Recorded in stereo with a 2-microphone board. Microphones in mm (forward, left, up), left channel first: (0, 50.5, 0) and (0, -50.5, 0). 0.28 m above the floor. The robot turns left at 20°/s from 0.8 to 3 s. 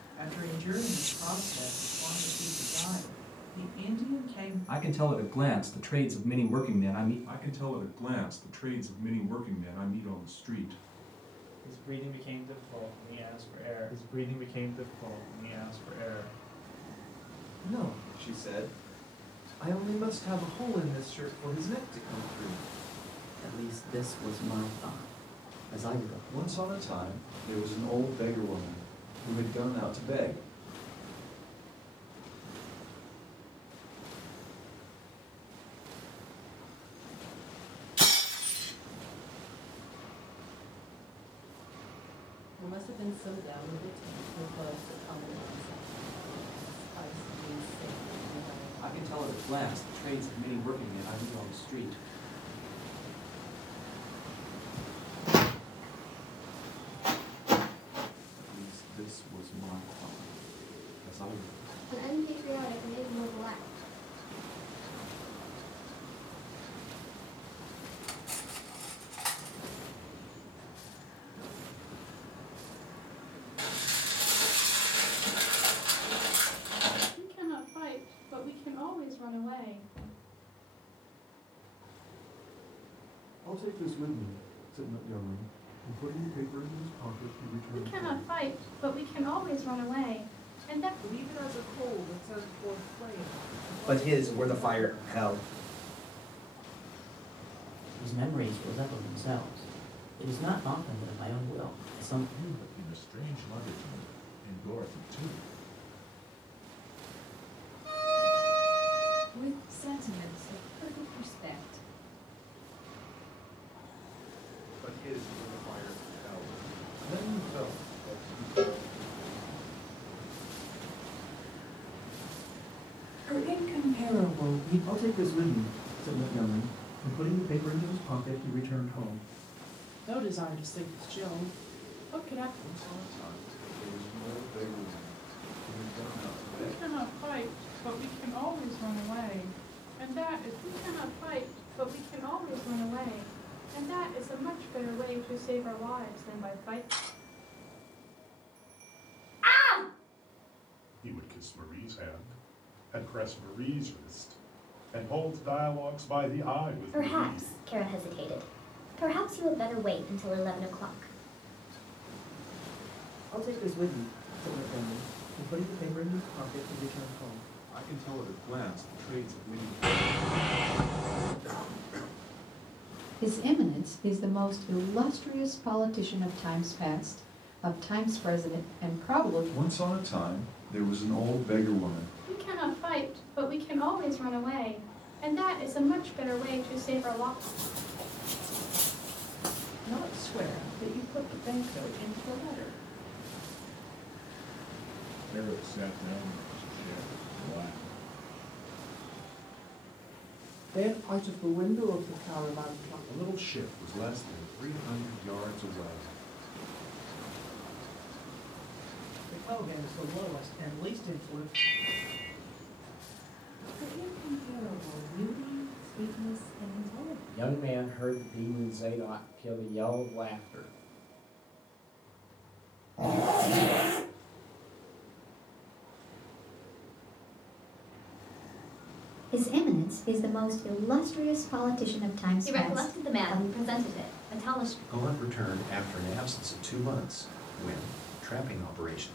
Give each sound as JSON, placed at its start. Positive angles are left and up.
{"t": 0.2, "sound": "a woman speaking", "azimuth_deg": -60, "distance_m": 2.5}
{"t": 4.7, "sound": "a man speaking", "side_deg": 25, "distance_m": 2.0}
{"t": 7.3, "sound": "a man speaking", "side_deg": -30, "distance_m": 2.0}
{"t": 11.6, "sound": "a man speaking", "side_deg": -50, "distance_m": 2.0}
{"t": 13.9, "sound": "a man speaking", "side_deg": 40, "distance_m": 1.3}
{"t": 17.6, "sound": "a man speaking", "side_deg": -15, "distance_m": 0.9}
{"t": 23.4, "sound": "a man speaking", "side_deg": 5, "distance_m": 1.0}
{"t": 26.3, "sound": "a man speaking", "side_deg": -55, "distance_m": 2.5}
{"t": 38.0, "sound": "breaking glass", "side_deg": -60, "distance_m": 1.7}
{"t": 42.6, "sound": "a woman speaking", "side_deg": -45, "distance_m": 1.5}
{"t": 48.8, "sound": "a man speaking", "side_deg": -55, "distance_m": 2.0}
{"t": 54.8, "sound": "footsteps", "side_deg": -20, "distance_m": 0.7}
{"t": 58.4, "sound": "a man speaking", "side_deg": 20, "distance_m": 1.6}
{"t": 61.9, "sound": "a woman speaking", "side_deg": -35, "distance_m": 2.0}
{"t": 68.0, "sound": "cutlery clinking", "side_deg": 5, "distance_m": 1.1}
{"t": 73.6, "sound": "dishes clattering", "side_deg": -55, "distance_m": 1.3}
{"t": 77.2, "sound": "a woman speaking", "side_deg": -55, "distance_m": 2.5}
{"t": 80.0, "sound": "a cupboard door", "side_deg": 10, "distance_m": 0.9}
{"t": 83.4, "sound": "a man speaking", "side_deg": -65, "distance_m": 2.5}
{"t": 87.7, "sound": "a woman speaking", "side_deg": 15, "distance_m": 1.0}
{"t": 91.0, "sound": "a woman speaking", "side_deg": -10, "distance_m": 1.1}
{"t": 93.9, "sound": "a man speaking", "side_deg": 5, "distance_m": 1.2}
{"t": 98.0, "sound": "a man speaking", "side_deg": -60, "distance_m": 2.5}
{"t": 102.3, "sound": "a man speaking", "side_deg": 35, "distance_m": 1.4}
{"t": 107.8, "sound": "a violin", "side_deg": -40, "distance_m": 1.8}
{"t": 109.3, "sound": "a woman speaking", "side_deg": -50, "distance_m": 1.5}
{"t": 114.8, "sound": "a man speaking", "side_deg": -5, "distance_m": 1.5}
{"t": 117.0, "sound": "a man speaking", "side_deg": -30, "distance_m": 1.0}
{"t": 118.6, "sound": "a cowbell", "side_deg": -80, "distance_m": 1.5}
{"t": 123.3, "sound": "a woman speaking", "side_deg": -20, "distance_m": 1.3}
{"t": 124.9, "sound": "a man speaking", "side_deg": 35, "distance_m": 1.8}
{"t": 130.1, "sound": "a woman speaking", "side_deg": 10, "distance_m": 0.9}
{"t": 132.6, "sound": "a man speaking", "side_deg": 10, "distance_m": 0.9}
{"t": 136.6, "sound": "a woman speaking", "side_deg": -10, "distance_m": 1.4}
{"t": 140.6, "sound": "a woman speaking", "side_deg": -20, "distance_m": 0.9}
{"t": 146.9, "sound": "a camera shutter", "side_deg": -70, "distance_m": 2.5}
{"t": 149.4, "sound": "a shout", "side_deg": 20, "distance_m": 1.0}
{"t": 151.0, "sound": "a man speaking", "side_deg": -30, "distance_m": 1.7}
{"t": 156.9, "sound": "a woman speaking", "side_deg": -10, "distance_m": 1.1}
{"t": 163.3, "sound": "a man speaking", "side_deg": -30, "distance_m": 1.0}
{"t": 167.7, "sound": "a man speaking", "side_deg": 30, "distance_m": 1.1}
{"t": 169.8, "sound": "a bird", "side_deg": -5, "distance_m": 0.6}
{"t": 171.4, "sound": "a cough", "side_deg": 10, "distance_m": 1.1}
{"t": 173.2, "sound": "a woman speaking", "side_deg": -40, "distance_m": 1.3}
{"t": 179.5, "sound": "a man speaking", "side_deg": 20, "distance_m": 1.2}
{"t": 182.3, "sound": "a woman speaking", "side_deg": 0, "distance_m": 1.7}
{"t": 187.4, "sound": "running footsteps", "side_deg": -55, "distance_m": 1.6}
{"t": 189.8, "sound": "a woman speaking", "side_deg": 10, "distance_m": 1.4}
{"t": 195.3, "sound": "a man speaking", "side_deg": -45, "distance_m": 2.0}
{"t": 200.7, "sound": "a woman speaking", "side_deg": -25, "distance_m": 1.1}
{"t": 203.1, "sound": "a man speaking", "side_deg": -25, "distance_m": 1.4}
{"t": 209.3, "sound": "a man speaking", "side_deg": -55, "distance_m": 1.7}
{"t": 211.5, "sound": "a bell", "side_deg": 5, "distance_m": 1.1}
{"t": 213.8, "sound": "a woman speaking", "side_deg": -25, "distance_m": 1.6}
{"t": 217.3, "sound": "a man speaking", "side_deg": 30, "distance_m": 1.5}
{"t": 223.0, "sound": "a zipper", "side_deg": -65, "distance_m": 2.5}
{"t": 229.3, "sound": "a woman speaking", "side_deg": 20, "distance_m": 1.0}
{"t": 232.4, "sound": "a woman speaking", "side_deg": 10, "distance_m": 1.3}
{"t": 234.9, "sound": "a man speaking", "side_deg": -5, "distance_m": 1.4}